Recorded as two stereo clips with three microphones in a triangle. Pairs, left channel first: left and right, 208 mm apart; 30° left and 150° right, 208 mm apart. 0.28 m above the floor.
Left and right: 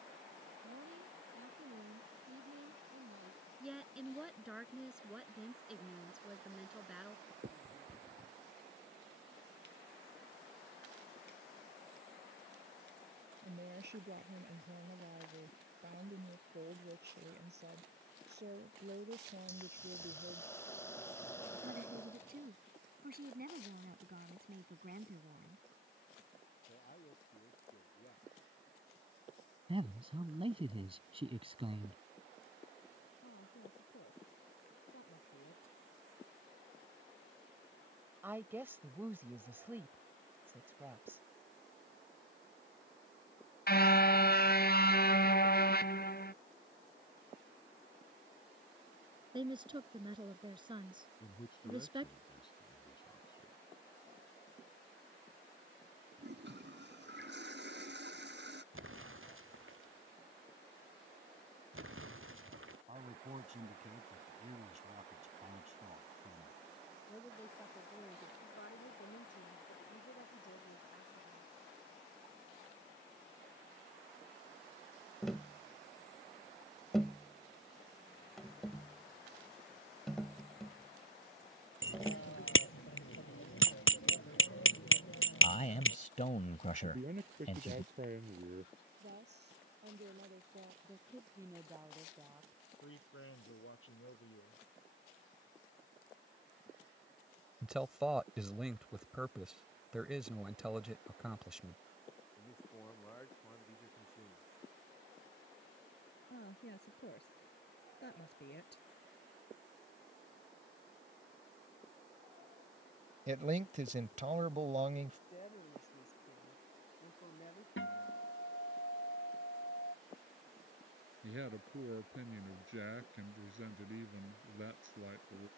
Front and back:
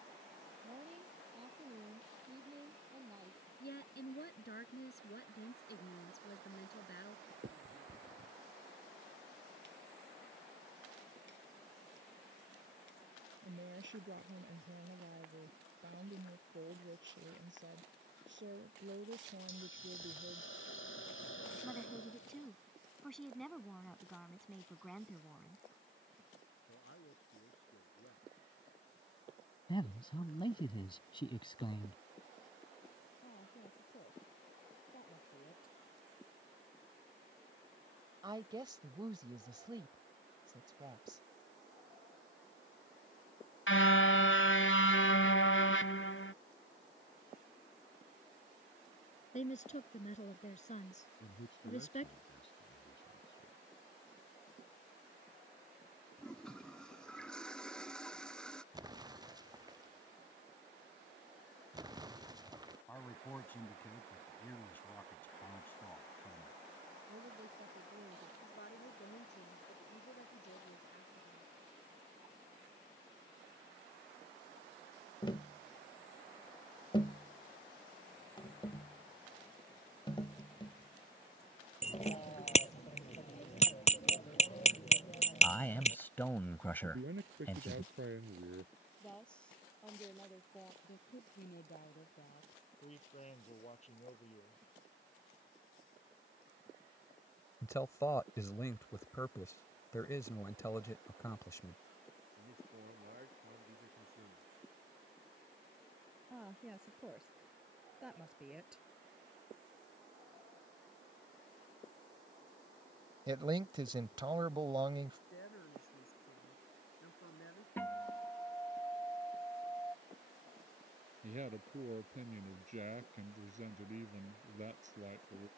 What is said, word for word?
Morning, afternoon, evening, and night. Yet, in what darkness, what dense ignorance was the mental battle? And there she brought him a horn of ivory, bound in with gold richly, and said, Sir, blow this horn, which will be heard. Mother hated it too, for she had never worn out the garments made for Grand'ther Warren. So I will steer straight west. Heavens, how late it is, she exclaimed. Oh, yes, of course. That must be it. I guess the woozy is asleep, said Scraps. They mistook the mettle of their sons. In which direction Respect- Our reports indicate that the Peerless rockets bounced off from... Where did they suffer wounds? His body had been entombed, but the evil that he did was after him. I am Stonecrusher. The unexpected outcry in the rear. Thus, under another thought, there could be no doubt of that. Three friends are watching over you. Until thought is linked with purpose, there is no intelligent accomplishment. In this form, large quantities are consumed. Ah, yes, of course. That must be it. At length his intolerable longing... Dead earnestness came, and from every... He had a poor opinion of Jack and resented even that slight...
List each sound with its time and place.
0.6 s a woman speaking: 90° right; by 3.5 s 75° right
3.6 s a woman speaking: 5° right
7.4 s a finger snap: 120° right
13.4 s a woman speaking: 125° right
19.5 s a hiss: 10° left
21.6 s a woman speaking: 60° right
26.7 s a man speaking: 45° left
29.7 s a man speaking: 35° right
33.2 s a woman speaking: 75° left
38.2 s a woman speaking: 150° right
43.7 s a car horn: 50° left
49.3 s a woman speaking: 25° right
51.2 s a man speaking: 25° left
56.2 s a toilet flushing: 55° right
58.7 s an explosion: 80° right
62.9 s a man speaking: 50° right
67.1 s a woman speaking: 170° left
68.4 s a woman speaking: 65° left
75.2 s tapping: 5° left
81.8 s a bicycle bell: 85° left
85.4 s a man speaking: 105° left
86.8 s a man speaking: 135° right
89.0 s a woman speaking: 55° right
90.8 s a woman speaking: 15° right
92.8 s a man speaking: 85° left
97.6 s a man speaking: 10° right
102.4 s a man speaking: 170° left
106.3 s a woman speaking: 125° left
113.3 s a man speaking: 100° right
115.3 s a woman speaking: 35° left
117.8 s a guitar: 110° left
121.2 s a man speaking: 100° right